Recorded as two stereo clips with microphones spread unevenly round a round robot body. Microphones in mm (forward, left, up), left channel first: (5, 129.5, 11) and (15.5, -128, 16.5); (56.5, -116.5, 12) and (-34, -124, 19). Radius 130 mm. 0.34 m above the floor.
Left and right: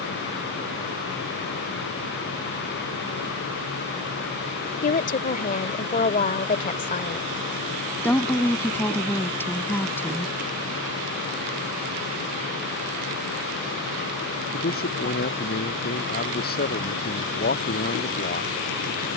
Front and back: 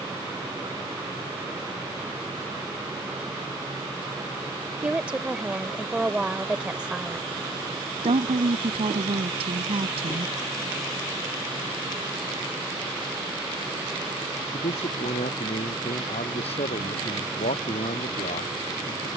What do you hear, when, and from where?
4.8 s a woman speaking: 110° left
8.0 s a woman speaking: 175° left
14.5 s a man speaking: 35° left